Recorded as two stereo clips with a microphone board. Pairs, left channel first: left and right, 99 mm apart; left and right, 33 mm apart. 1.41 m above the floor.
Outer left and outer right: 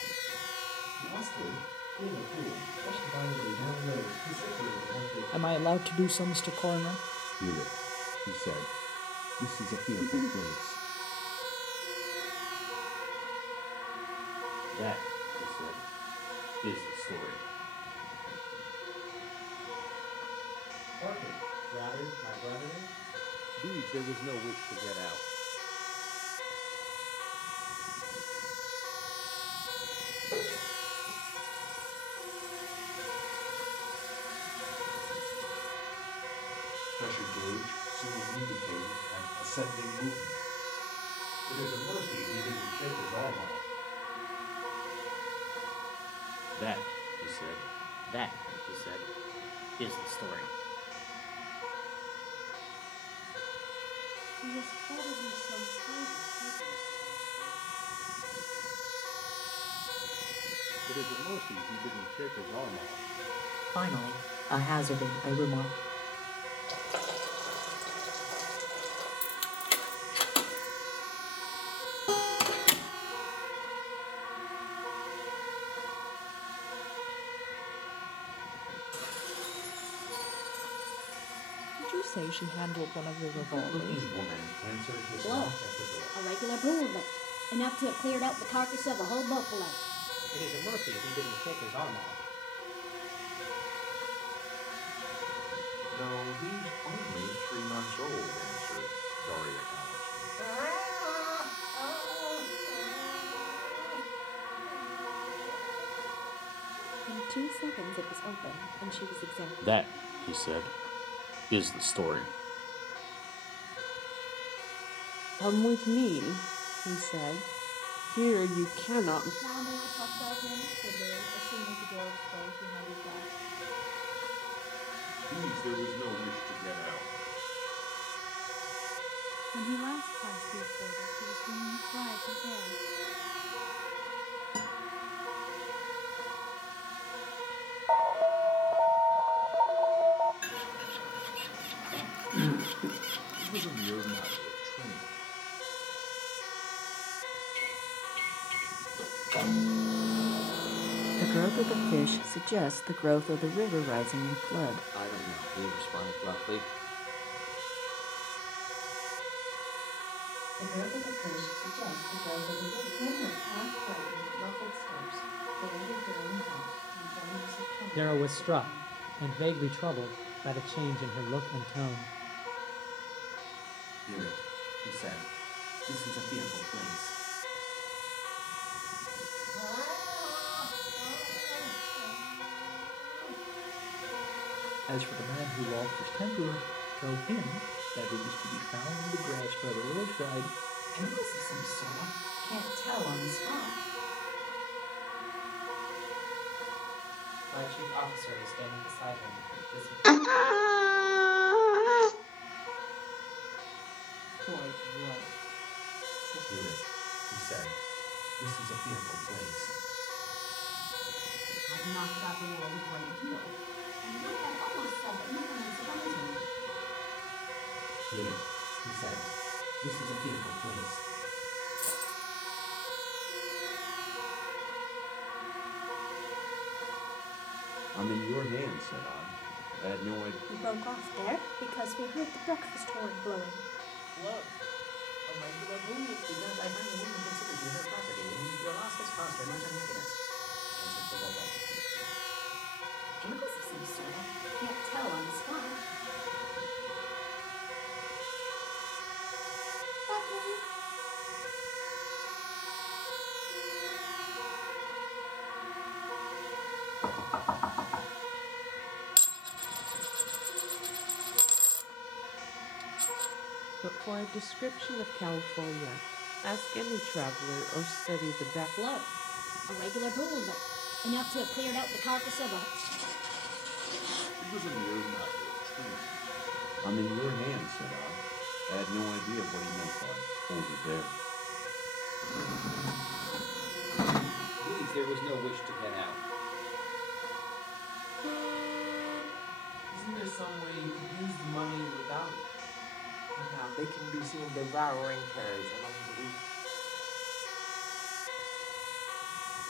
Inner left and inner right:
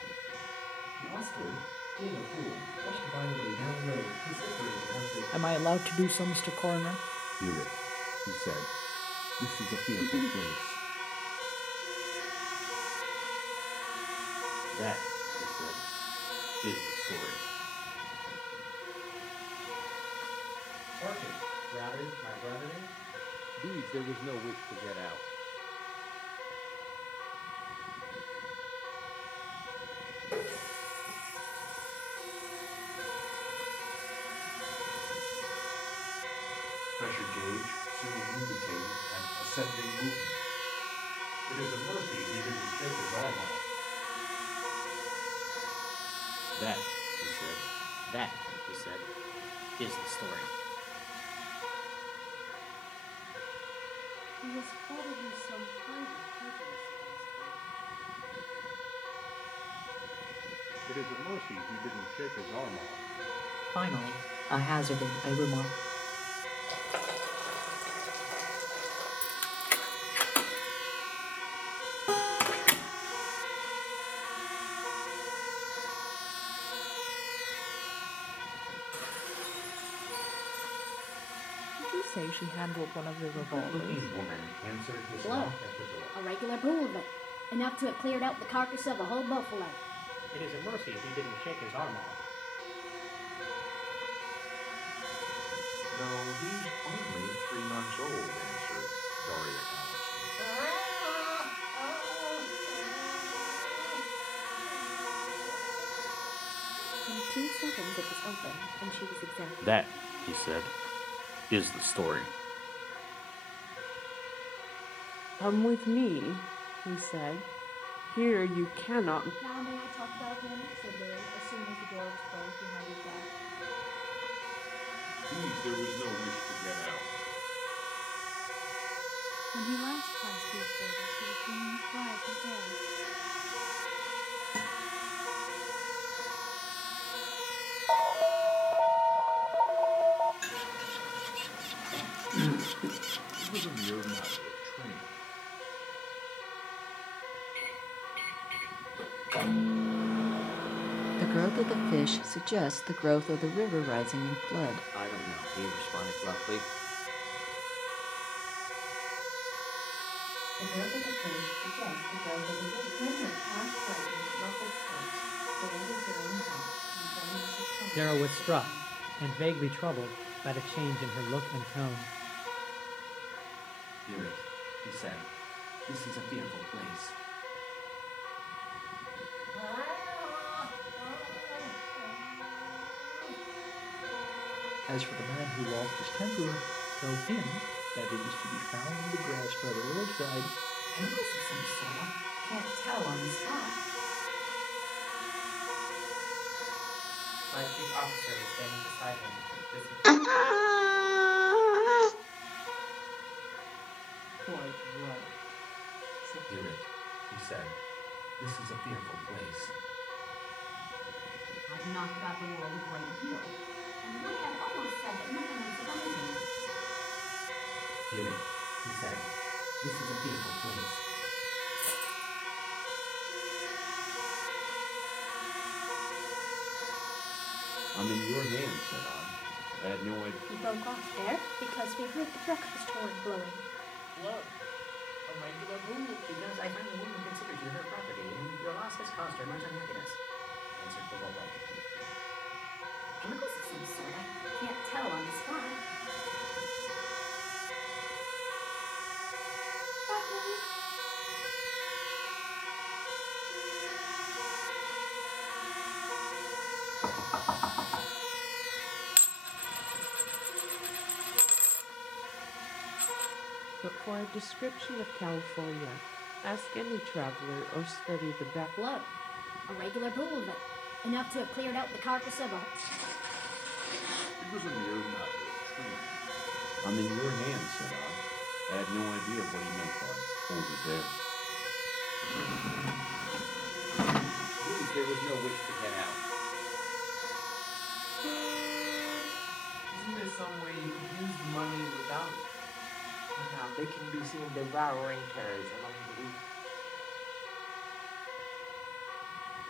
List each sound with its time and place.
1.0 s a man speaking: 85° right, 8 m
5.3 s a man speaking: 60° left (ahead or behind), 0.6 m
7.4 s a man speaking: 75° left (ahead or behind), 0.7 m
9.9 s a giggle: 75° right (ahead or behind), 0.7 m
14.7 s a man speaking: 55° right (ahead or behind), 1.9 m
21.0 s a man speaking: 80° right, 8 m
23.6 s a man speaking: 25° right (ahead or behind), 0.6 m
30.3 s a running tap: 70° right (ahead or behind), 4.5 m
37.0 s a man speaking: 80° right, 7.5 m
41.5 s a man speaking: 70° right (ahead or behind), 6 m
46.5 s a man speaking: centre (ahead or behind), 1.3 m
48.1 s a man speaking: 15° left (ahead or behind), 1.2 m
54.4 s a woman speaking: 80° right, 2.5 m
60.9 s a man speaking: 55° right (ahead or behind), 1.4 m
63.8 s a woman speaking: 25° left (ahead or behind), 1.3 m
66.7 s boiling: 75° right (ahead or behind), 4.5 m
69.2 s keys jangling: 70° left (ahead or behind), 0.9 m
72.1 s a guitar: 85° right, 4 m
78.9 s dishes clattering: 80° right, 5 m
81.8 s a woman speaking: 75° left (ahead or behind), 0.5 m
83.3 s a man speaking: 75° right (ahead or behind), 4.5 m
85.2 s a woman speaking: 60° left (ahead or behind), 1.0 m
90.3 s a man speaking: 45° right (ahead or behind), 2 m
95.9 s a man speaking: 20° left (ahead or behind), 2 m
100.4 s crying: 5° left (ahead or behind), 3 m
107.1 s a woman speaking: 60° left (ahead or behind), 0.9 m
109.6 s a man speaking: 60° right (ahead or behind), 0.6 m
115.4 s a woman speaking: 60° left (ahead or behind), 0.8 m
119.4 s a woman speaking: 35° right (ahead or behind), 1.2 m
125.2 s a man speaking: 30° right (ahead or behind), 3 m
129.5 s a woman speaking: 20° right (ahead or behind), 0.6 m
134.6 s a guitar: 50° right (ahead or behind), 2 m
137.9 s an alarm: 20° right (ahead or behind), 0.8 m
140.4 s a bird: 15° right (ahead or behind), 0.7 m
143.4 s a man speaking: 35° right (ahead or behind), 1.4 m
147.6 s a microwave: 80° right, 9 m
151.2 s a woman speaking: 20° right (ahead or behind), 0.7 m
154.9 s a man speaking: 55° left (ahead or behind), 1.1 m
160.6 s a woman speaking: 75° right (ahead or behind), 8 m
163.0 s a woman speaking: 70° right (ahead or behind), 6 m
167.9 s a man speaking: 45° right (ahead or behind), 0.6 m
174.1 s a man speaking: 25° right (ahead or behind), 3 m
179.5 s crying: 70° right (ahead or behind), 5 m
184.9 s a man speaking: 20° right (ahead or behind), 1.2 m
190.9 s a woman speaking: 80° right, 7 m
197.5 s a man speaking: 80° right, 9 m
200.0 s a scream: 5° left (ahead or behind), 1.3 m
204.5 s a woman speaking: 85° right, 3 m
206.5 s a man speaking: 35° right (ahead or behind), 3 m
211.7 s a woman speaking: 50° right (ahead or behind), 4.5 m
218.1 s a man speaking: 85° right, 9 m
221.8 s a dropped coin: 60° right (ahead or behind), 6 m
227.9 s a man speaking: 30° right (ahead or behind), 1.4 m
230.5 s a woman speaking: 30° left (ahead or behind), 1.6 m
234.2 s a woman speaking: 35° right (ahead or behind), 3 m
236.3 s a man speaking: 60° right (ahead or behind), 4 m
243.2 s a woman speaking: 65° right (ahead or behind), 5.5 m
250.1 s a child speaking: 35° right (ahead or behind), 3 m
257.0 s knocking: 20° left (ahead or behind), 2.5 m
259.2 s dishes clattering: 50° right (ahead or behind), 0.6 m
263.8 s a woman speaking: centre (ahead or behind), 0.6 m
268.8 s a woman speaking: 70° right (ahead or behind), 1.4 m
272.8 s tearing paper: 80° right, 6.5 m
274.4 s a man speaking: 50° left (ahead or behind), 1.1 m
276.8 s a man speaking: 30° right (ahead or behind), 1.7 m
282.2 s a drawer: 35° left (ahead or behind), 0.9 m
284.6 s a man speaking: 70° right (ahead or behind), 4.5 m
288.2 s an alarm: 70° right (ahead or behind), 4.5 m
289.9 s a woman speaking: 65° right (ahead or behind), 6.5 m
293.8 s a woman speaking: 25° left (ahead or behind), 1.9 m